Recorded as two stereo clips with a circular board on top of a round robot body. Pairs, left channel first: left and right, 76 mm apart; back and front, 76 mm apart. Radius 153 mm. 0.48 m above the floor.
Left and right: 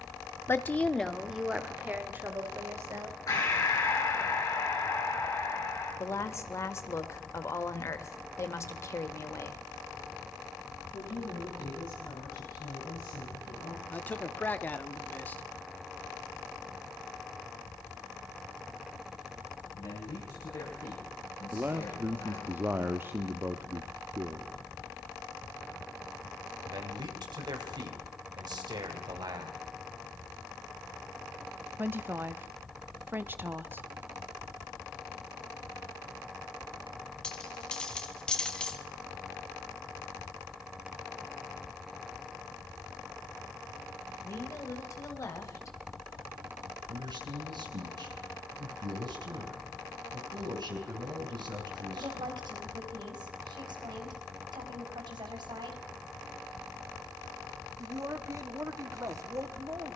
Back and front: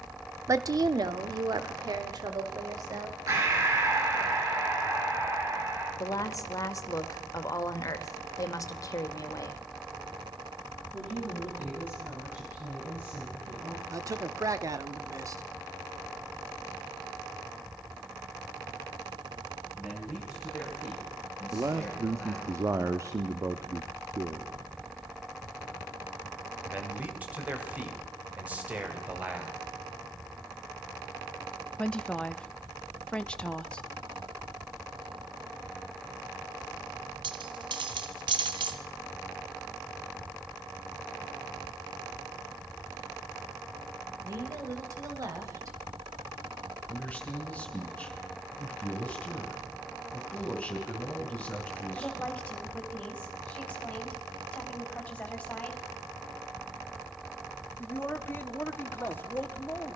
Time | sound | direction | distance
0.5 | a woman speaking | 40° left | 1.4 m
3.3 | breathing | 45° left | 8 m
6.0 | a woman speaking | 140° left | 2.0 m
10.9 | a woman speaking | 65° left | 8.5 m
13.9 | a man speaking | 30° left | 1.5 m
19.8 | a man speaking | 80° left | 6.5 m
21.5 | a man speaking | 35° right | 1.4 m
26.6 | a man speaking | 70° right | 3.5 m
31.8 | a woman speaking | 115° right | 0.9 m
37.2 | a dropped coin | 10° left | 1.8 m
44.2 | a woman speaking | 45° left | 4 m
46.9 | a man speaking | 105° right | 5 m
52.0 | a woman speaking | 105° right | 4.5 m
57.8 | a man speaking | 120° right | 1.6 m